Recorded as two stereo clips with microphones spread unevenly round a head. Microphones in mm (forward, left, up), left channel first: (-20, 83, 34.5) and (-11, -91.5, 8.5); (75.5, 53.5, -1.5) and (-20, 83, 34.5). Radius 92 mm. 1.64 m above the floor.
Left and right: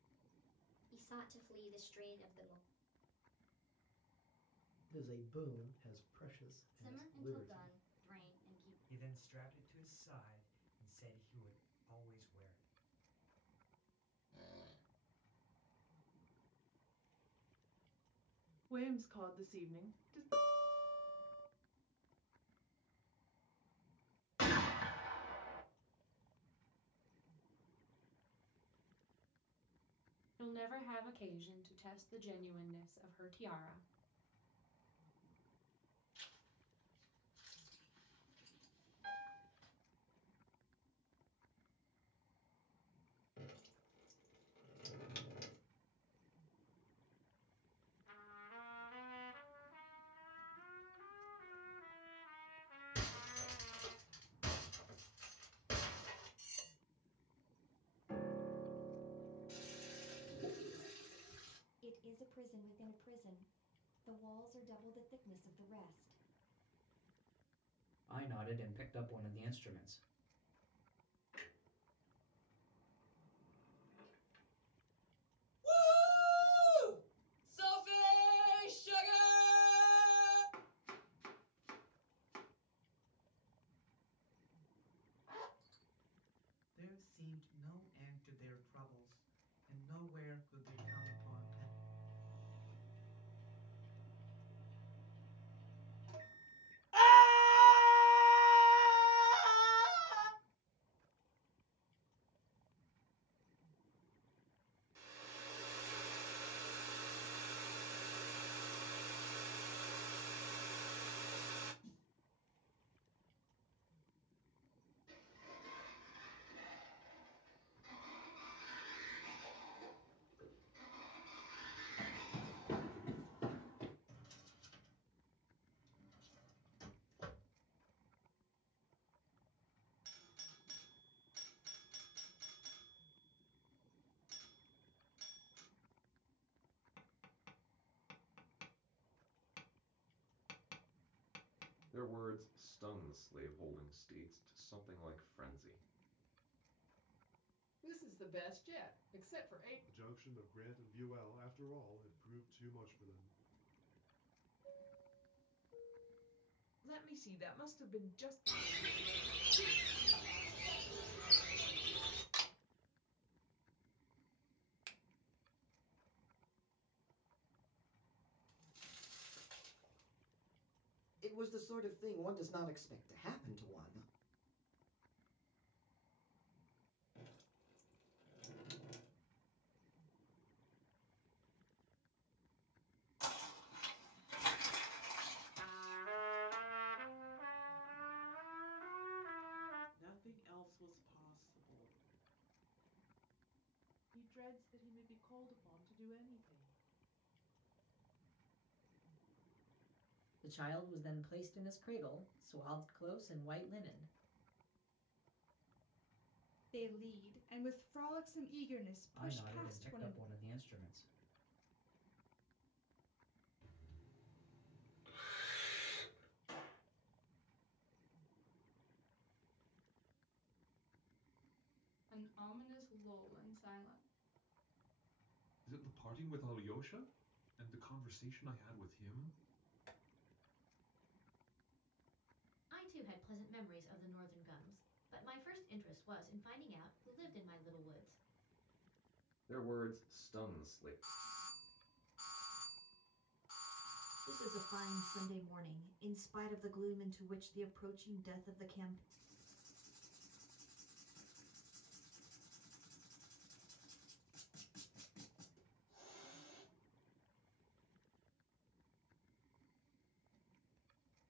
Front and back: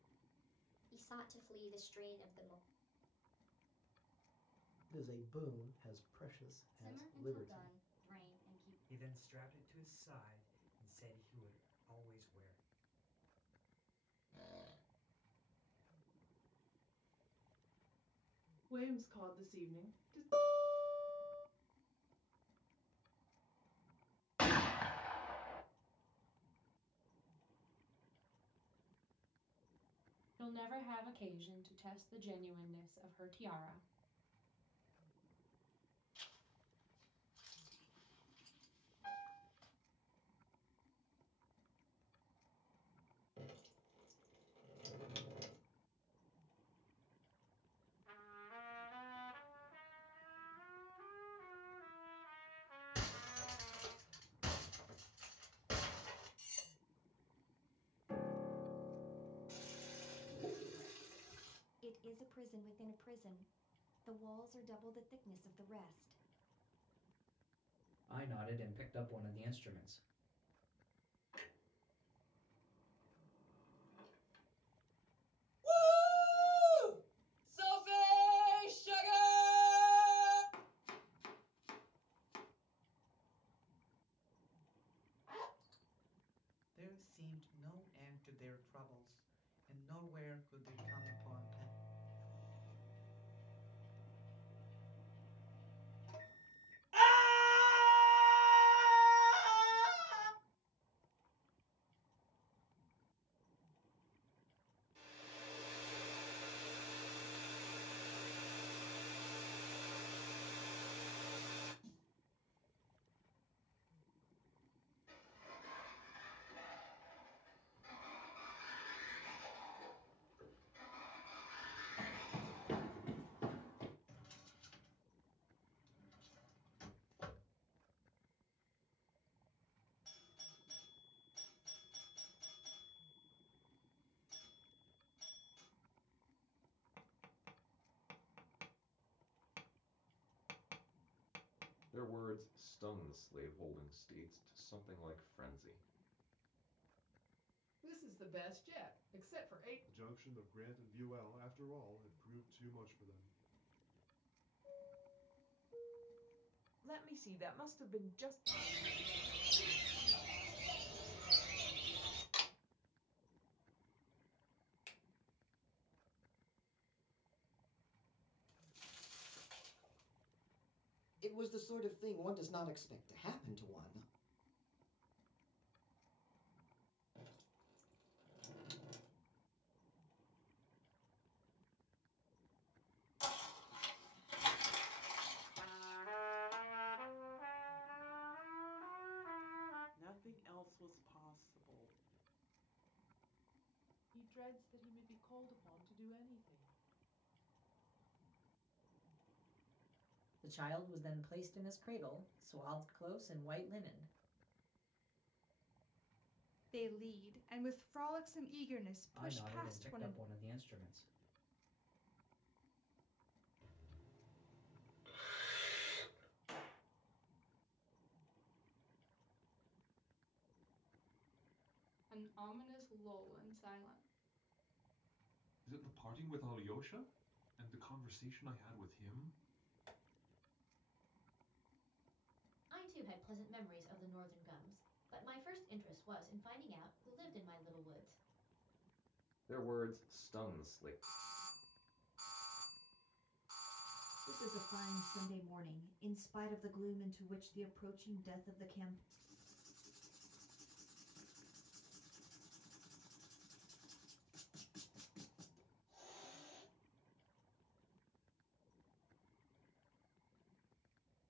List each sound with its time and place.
0.9 s a woman speaking: 50° left, 1.0 m
4.9 s a man speaking: 45° left, 1.1 m
6.8 s a woman speaking: 170° right, 1.1 m
8.9 s a man speaking: 105° left, 1.3 m
14.3 s a squeak: 70° left, 0.8 m
18.7 s a woman speaking: 175° right, 0.9 m
20.3 s a guitar: 160° right, 0.8 m
24.4 s a gunshot: 65° left, 0.7 m
30.4 s a woman speaking: 145° left, 0.9 m
36.1 s a zipper: 80° left, 1.7 m
39.0 s a piano: 75° right, 1.4 m
43.4 s dripping: 135° left, 1.1 m
48.0 s a trumpet: 110° left, 1.7 m
53.0 s breaking glass: 150° left, 1.8 m
56.4 s cutlery clinking: 75° left, 1.0 m
58.1 s a piano: 145° left, 0.7 m
59.5 s a toilet flushing: 120° left, 1.8 m
61.8 s a woman speaking: 90° left, 0.7 m
68.1 s a man speaking: 155° left, 1.0 m
71.3 s a clunk: 40° left, 1.4 m
75.6 s a shout: 105° left, 1.5 m
80.5 s chopping: 20° left, 0.6 m
85.3 s a zipper: 110° left, 1.0 m
86.8 s a man speaking: 85° left, 1.2 m
90.7 s a microwave: 40° right, 0.5 m
96.9 s a scream: 160° left, 1.0 m
105.0 s a hair dryer: 165° right, 0.7 m
111.8 s a snare drum: 85° left, 1.2 m
115.1 s a sliding door: 70° left, 1.6 m
122.0 s footsteps: 130° left, 1.8 m; by 123.9 s 45° left, 1.7 m
124.1 s a drawer: 85° left, 1.3 m
130.1 s a doorbell: 105° right, 0.6 m
137.0 s tapping: 90° left, 0.6 m
141.9 s a man speaking: 20° left, 0.5 m
147.8 s a woman speaking: 140° left, 0.9 m
149.9 s a man speaking: 135° left, 1.3 m
154.6 s a chime: 70° left, 0.7 m
156.8 s a woman speaking: 110° left, 0.7 m
158.5 s a bird: 170° left, 0.7 m
162.3 s a camera shutter: 15° right, 0.7 m
164.9 s a finger snap: 55° right, 0.5 m
168.5 s a crack: 145° left, 1.2 m
171.2 s a man speaking: 25° left, 0.7 m
177.2 s dripping: 120° left, 1.0 m
183.2 s knocking: 25° left, 1.1 m
185.6 s a trumpet: 100° right, 0.7 m
190.0 s a woman speaking: 55° left, 0.8 m
194.1 s a woman speaking: 30° left, 0.9 m
200.4 s a man speaking: 100° left, 0.9 m
206.7 s a woman speaking: 105° left, 0.5 m
209.1 s a man speaking: 95° left, 1.1 m
213.6 s breathing: 115° left, 1.8 m
216.5 s a gunshot: 110° left, 0.6 m
222.1 s a woman speaking: 75° left, 1.1 m
225.7 s a man speaking: 90° left, 1.3 m
229.9 s tapping: 130° left, 1.4 m
232.7 s a woman speaking: 120° left, 1.5 m
239.5 s a man speaking: 45° left, 0.7 m
241.0 s a doorbell: 105° left, 1.3 m
244.3 s a woman speaking: 75° right, 0.9 m
249.1 s writing: 130° left, 1.6 m
255.6 s a hiss: 110° left, 1.7 m